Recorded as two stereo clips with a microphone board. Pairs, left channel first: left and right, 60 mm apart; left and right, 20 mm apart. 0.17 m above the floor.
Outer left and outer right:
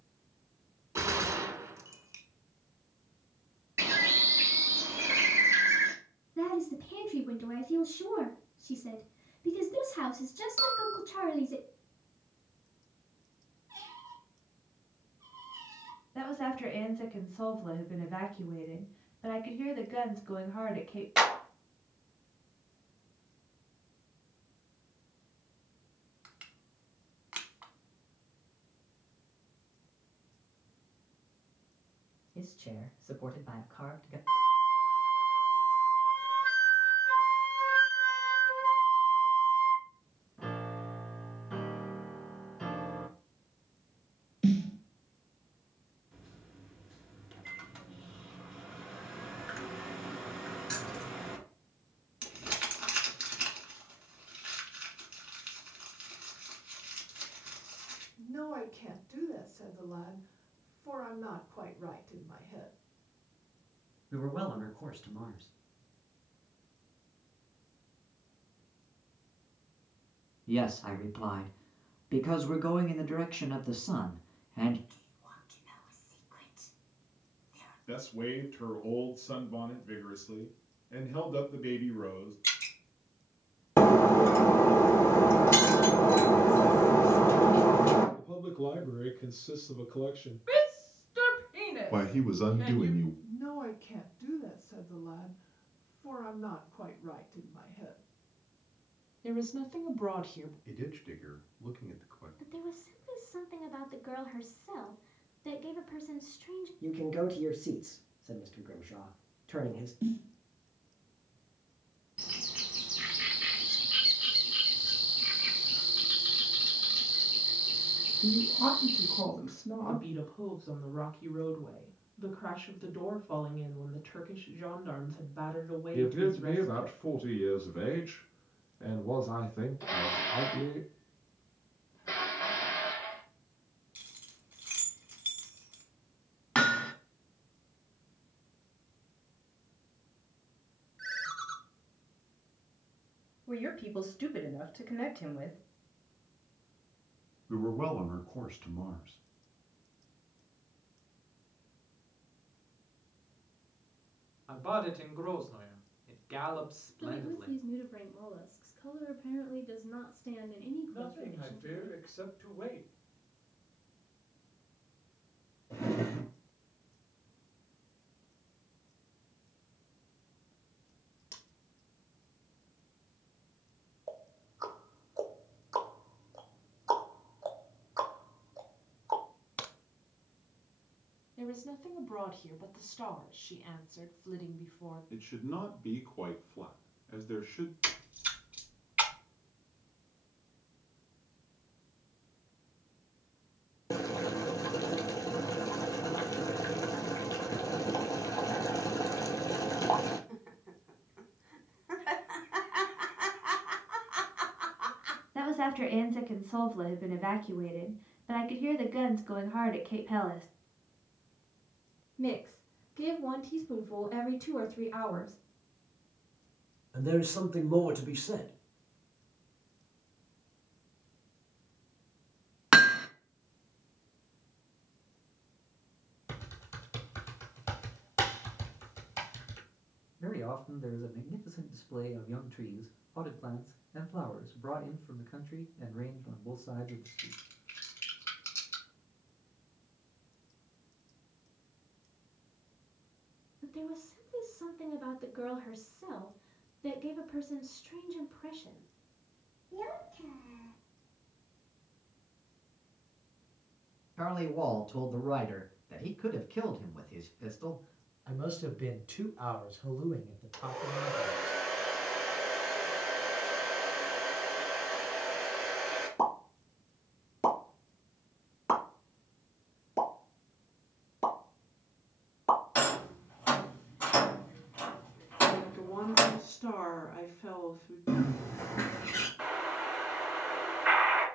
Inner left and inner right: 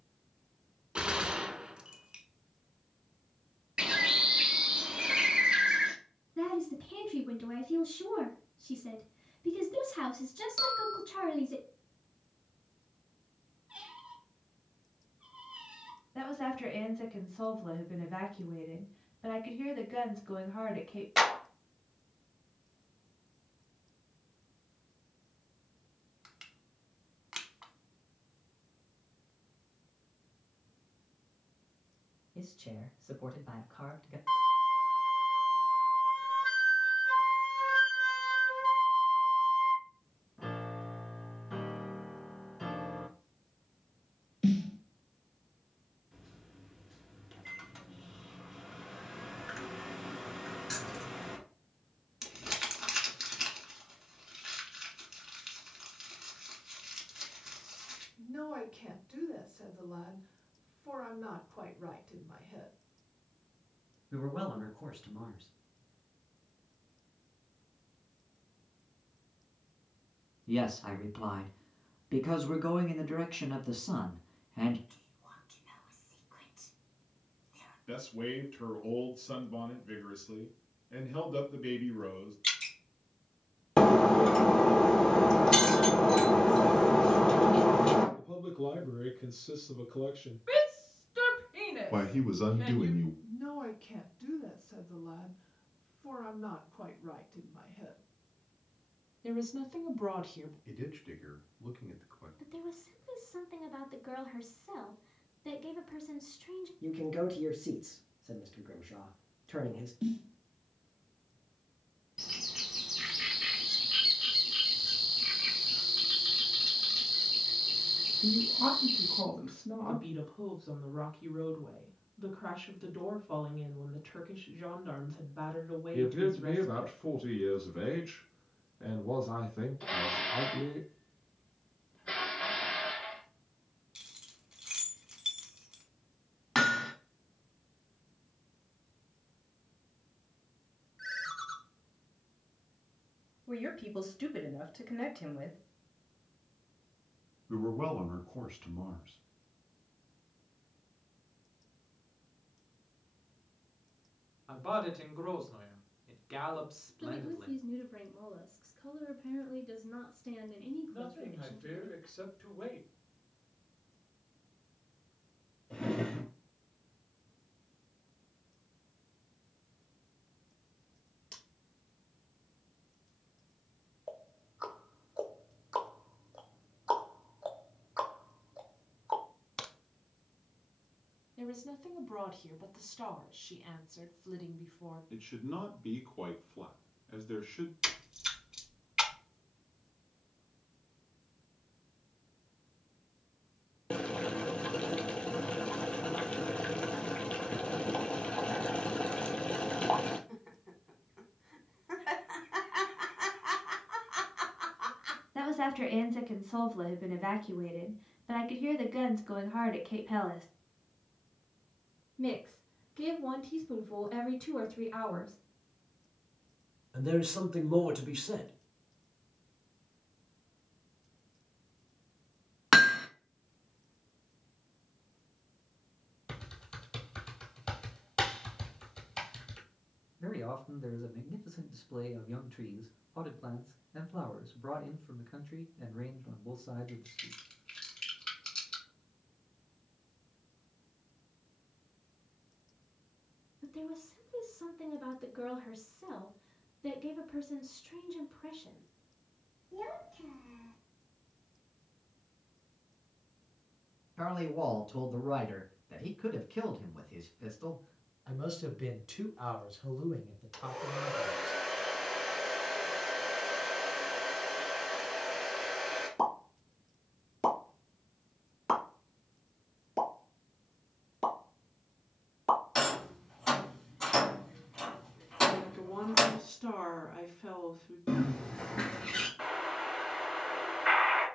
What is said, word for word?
That is the pantry window, I feel sure, she said, because this house is just like Uncle Charlie's. That was after Anzac and Solvla had been evacuated, but I could hear the guns going hard at Cape... His chair, supported by a carved gun... "No, I can't do that," said the lad, "for I'm not quite right in my head." We were well on our course to Mars. "Yes," I replied, "because we're going in the direction of the sun, and..." "Do you want to know a secret?" There... Bess waved her old sunbonnet vigorously and held up the baby rose. The public library consists of a collection... Mister Penis! Why, he was undoing you... "No, I can't do that," said the lad, "for I'm not quite right in my head." There is nothing abroad here. A ditch digger looking at the collection. But there was simply something about the girl herself that gave a person strange... "You can go to your seats," said Mister Grimshaw, turning his... "You oughtn't to call them snob." The beat of hooves on the rocky roadway, the crash of the door falling in when the Turkish gendarmes had battered away... He appeared to be about forty years of age, and was, I think, as ugly... Were your people stupid enough to connect him with? We were well on our course to Mars. I bought it in Groznoye. It gallops splendidly. With these nudibranch mollusks, color apparently does not stand in any close relation. Nothing, I fear, except to wait. "There is nothing abroad here but the stars," she answered, flitting before. "It should not be quite flat, as there should..." That was after Anzac and Solvla had been evacuated, but I could hear the guns going hard at Cape Helles. "Mix. Give one teaspoonful every two or three hours." "And there is something more to be said." Very often there is a magnificent display of young trees, potted plants, and flowers brought in from the country and ranged on both sides of the street. But there was simply something about the girl herself that gave a person strange impressions. Charlie Wall told the writer that he could have killed him with his pistol. "I must have been two hours hallooing at the top of my voice." Like a wandering star, I fell through...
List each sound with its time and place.
0.9 s a gunshot: 55° right (ahead or behind), 0.7 m
3.8 s a bird: 50° right (ahead or behind), 1.0 m
6.4 s a woman speaking: 50° left (ahead or behind), 2.5 m
10.6 s a bell: 25° left (ahead or behind), 0.7 m
13.7 s a squeak: 60° right (ahead or behind), 1.0 m
16.1 s a woman speaking: 10° left (ahead or behind), 1.6 m
21.2 s a clap: 5° right (ahead or behind), 2 m
26.2 s crushing: 25° right (ahead or behind), 0.9 m
32.4 s a man speaking: 20° left (ahead or behind), 1.8 m
34.3 s a flute: 25° left (ahead or behind), 1.1 m
40.4 s a piano: 10° left (ahead or behind), 0.9 m
44.4 s a snare drum: 5° left (ahead or behind), 0.8 m
46.1 s a microwave: 5° right (ahead or behind), 1.5 m
50.7 s keys jangling: 10° left (ahead or behind), 1.9 m
52.2 s crumpling: 15° right (ahead or behind), 1.5 m
58.2 s a woman speaking: 40° right (ahead or behind), 1.5 m
64.1 s a man speaking: 5° right (ahead or behind), 2.5 m
70.5 s a man speaking: 20° left (ahead or behind), 1.5 m
74.9 s whispering: 10° left (ahead or behind), 1.1 m
77.9 s a man speaking: 45° left (ahead or behind), 2.5 m
82.4 s dripping: 50° left (ahead or behind), 2 m
83.8 s breaking glass: 40° left (ahead or behind), 0.8 m
88.2 s a man speaking: 15° left (ahead or behind), 1.1 m
90.5 s a shout: 5° right (ahead or behind), 2.5 m
91.9 s a man speaking: 10° left (ahead or behind), 1.3 m
93.2 s a woman speaking: 50° left (ahead or behind), 1.8 m
99.2 s a woman speaking: 15° left (ahead or behind), 1.2 m
100.7 s a man speaking: 5° left (ahead or behind), 1.4 m
102.4 s a woman speaking: 25° left (ahead or behind), 1.1 m
106.8 s a man speaking: 15° right (ahead or behind), 1.1 m
110.0 s a snare drum: 40° right (ahead or behind), 0.7 m
112.2 s a bird: 20° right (ahead or behind), 1.0 m
118.2 s a woman speaking: 60° left (ahead or behind), 2 m
119.9 s a woman speaking: 20° left (ahead or behind), 2 m
125.9 s a man speaking: 25° left (ahead or behind), 1.8 m
129.8 s dishes clattering: 55° left (ahead or behind), 1.7 m
133.9 s keys jangling: 30° right (ahead or behind), 1.1 m
136.6 s hammering: 20° left (ahead or behind), 0.6 m
141.0 s a ringtone: 10° left (ahead or behind), 0.8 m
143.5 s a woman speaking: 25° left (ahead or behind), 1.3 m
147.5 s a man speaking: 5° left (ahead or behind), 1.6 m
154.5 s a man speaking: 20° right (ahead or behind), 1.6 m
157.0 s a woman speaking: 35° left (ahead or behind), 2 m
160.9 s a man speaking: 40° left (ahead or behind), 2.5 m
165.7 s a drawer: 55° left (ahead or behind), 1.4 m
171.3 s scissors: 45° left (ahead or behind), 1.5 m
174.1 s ticking: 85° right, 1.2 m
179.6 s a crack: 25° left (ahead or behind), 0.6 m
181.4 s a woman speaking: 25° left (ahead or behind), 1.2 m
185.1 s a man speaking: 40° left (ahead or behind), 1.5 m
187.8 s a splash: 25° right (ahead or behind), 0.7 m
193.9 s boiling: 85° left, 0.7 m
200.3 s laughter: 20° right (ahead or behind), 1.0 m
205.3 s a woman speaking: 20° right (ahead or behind), 1.1 m
212.2 s a woman speaking: 55° left (ahead or behind), 2.5 m
216.9 s a man speaking: 40° right (ahead or behind), 1.5 m
222.7 s hammering: 15° right (ahead or behind), 0.5 m
226.3 s typing on a keyboard: 45° left (ahead or behind), 1.4 m
230.2 s a man speaking: 45° left (ahead or behind), 1.5 m
236.9 s a crack: 45° left (ahead or behind), 1.3 m
243.6 s a woman speaking: 5° right (ahead or behind), 1.6 m
249.7 s a child speaking: 10° left (ahead or behind), 2 m
254.2 s a man speaking: 10° left (ahead or behind), 1.7 m
258.3 s a man speaking: 25° right (ahead or behind), 1.1 m
260.5 s a hair dryer: centre (ahead or behind), 1.4 m
266.2 s a pop: 40° left (ahead or behind), 1.5 m
272.8 s a rattle: 30° left (ahead or behind), 1.4 m
275.6 s a woman speaking: 40° left (ahead or behind), 1.5 m
278.1 s a bird: 50° left (ahead or behind), 1.0 m
279.4 s an explosion: 10° right (ahead or behind), 2.5 m